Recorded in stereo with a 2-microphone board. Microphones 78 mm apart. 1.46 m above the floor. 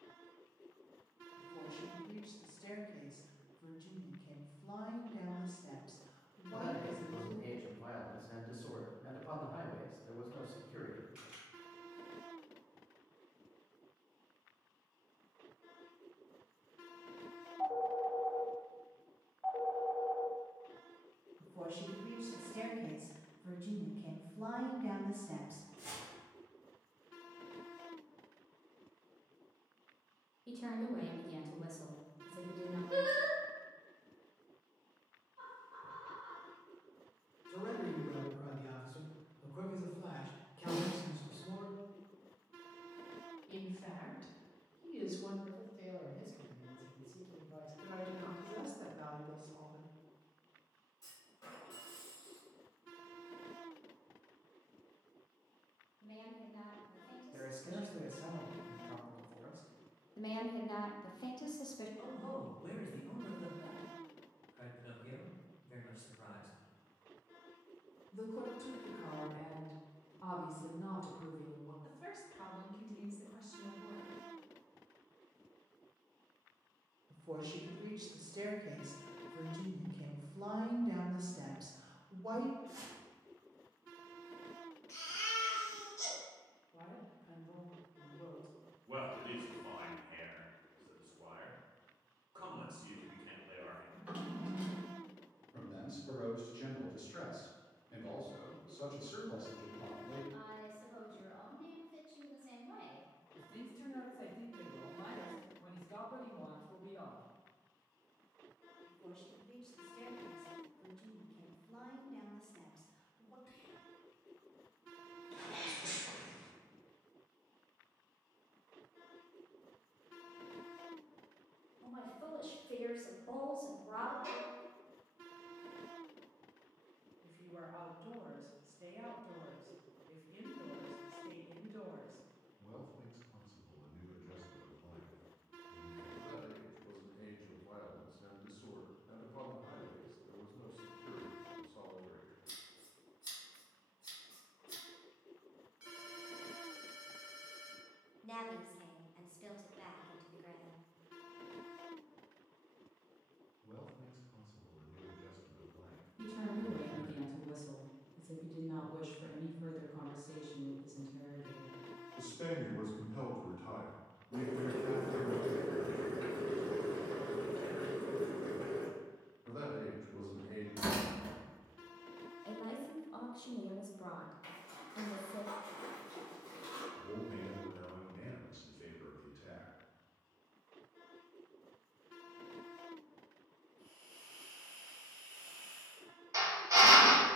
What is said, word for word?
Before she could reach the staircase, Virginia came flying down the steps. What is it? It was an age of violence and disorder, and upon the highways there was no security. Before she could reach the staircase, Virginia came flying down the steps. He turned away and began to whistle, as if he did not listen. Surrender, you rebel, cried the officer. But quick as a flash, Count Maximus was sworn. In fact, he is one perfect tailor in his commands. He can seek advice, but I do not possess that valuable solvent. The man had not the faintest There is scarcely a sound in the tropical forest. The man had not the faintest suspicion. Oh, oh, where is the owner of the bag? Cried Pinocchio, very much surprised. The clerk took the card and, obviously not approving of what the first problem contains the question of work. Before she could reach the staircase, Virginia came flying down the steps, white. Quiet and rolled. Well, it is a fine hair, said the squire. Come, let's see if we can't lay our hand. From thence arose general distress. And also, such a surplus of the population. I suppose your own name fits you the same way. If things turn out as I think they will, Midas, when he's got what he wants, will be on. Before she could reach the staircase, Virginia came flying down the steps. What? Oh, my foolish fears of bulls and robbers. If you are outdoors, stay outdoors. If indoors, stay indoors. Wealth makes possible a new adjustment of life. In that age was an age of violence and disorder, and upon the highways there was no security or solidarity. Navvies came and spilt it back into the ground. Wealth makes possible a new adjustment of life. He turned away and began to whistle, as if he did not wish for any further conversation with his interrogator. The Spaniard was compelled to retire. For that age was an age. A licensed auctioneer was brought, and the said. The old man were now unanimous in favor of the attack.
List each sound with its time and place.
1.4 s a woman speaking: 65° left (ahead or behind), 0.6 m
6.5 s a man speaking: 20° left (ahead or behind), 1.2 m
11.2 s a camera shutter: 15° right (ahead or behind), 1.2 m
17.6 s a phone ringing: 10° right (ahead or behind), 1.3 m
21.4 s a woman speaking: 20° right (ahead or behind), 0.8 m
25.8 s a whoosh: 25° right (ahead or behind), 1.3 m
30.5 s a woman speaking: 5° left (ahead or behind), 1.0 m
32.9 s singing: 70° right (ahead or behind), 0.7 m
35.4 s laughter: 75° right (ahead or behind), 1.3 m
37.5 s a man speaking: 30° left (ahead or behind), 1.2 m
40.7 s a snare drum: 5° right (ahead or behind), 1.8 m
43.5 s a woman speaking: 15° left (ahead or behind), 1.1 m
45.4 s a man speaking: 25° left (ahead or behind), 1.4 m
47.8 s a woman speaking: 75° right (ahead or behind), 0.6 m
51.0 s a clunk: 50° left (ahead or behind), 1.6 m
56.0 s a woman speaking: 80° left, 1.1 m
57.3 s a man speaking: 25° right (ahead or behind), 0.8 m
60.2 s a woman speaking: 65° left (ahead or behind), 0.5 m
62.0 s a man speaking: 30° left (ahead or behind), 1.1 m
68.1 s a woman speaking: 40° left (ahead or behind), 0.8 m
71.8 s a woman speaking: 5° right (ahead or behind), 1.2 m
77.1 s a woman speaking: 60° right (ahead or behind), 0.6 m
82.7 s a whoosh: 45° right (ahead or behind), 0.8 m
84.9 s a baby crying: 40° left (ahead or behind), 0.8 m
86.7 s a woman speaking: 70° left (ahead or behind), 1.2 m
88.9 s a man speaking: 75° right (ahead or behind), 0.9 m
93.9 s a drawer: 20° right (ahead or behind), 0.7 m
95.5 s a man speaking: 60° left (ahead or behind), 1.4 m
100.3 s a woman speaking: centre (ahead or behind), 1.2 m
103.3 s a man speaking: 50° left (ahead or behind), 1.2 m
108.9 s a woman speaking: 10° left (ahead or behind), 0.8 m
113.5 s whispering: 35° left (ahead or behind), 1.4 m
115.3 s a sneeze: 15° left (ahead or behind), 1.3 m
121.8 s a woman speaking: 85° left, 1.2 m
124.2 s a violin: 35° right (ahead or behind), 1.6 m
127.2 s a woman speaking: 35° right (ahead or behind), 0.9 m
132.6 s a man speaking: 20° left (ahead or behind), 1.5 m
136.2 s a man speaking: 75° left (ahead or behind), 0.6 m
142.5 s scissors: 60° left (ahead or behind), 1.5 m
145.8 s a ringtone: 15° right (ahead or behind), 0.9 m
148.2 s a woman speaking: 10° left (ahead or behind), 0.6 m
153.6 s a man speaking: 30° left (ahead or behind), 1.2 m
156.2 s a woman speaking: 10° right (ahead or behind), 1.5 m
162.2 s a man speaking: 50° left (ahead or behind), 1.2 m
164.3 s boiling: 80° right, 1.1 m
169.4 s a man speaking: 45° right (ahead or behind), 1.1 m
170.8 s tearing paper: 20° right (ahead or behind), 1.4 m
172.4 s a woman speaking: 65° left (ahead or behind), 0.5 m
174.4 s a zipper: 50° left (ahead or behind), 1.6 m
176.9 s a man speaking: 40° left (ahead or behind), 1.2 m
183.8 s a hiss: 25° left (ahead or behind), 1.3 m
186.3 s a drill: 45° right (ahead or behind), 0.9 m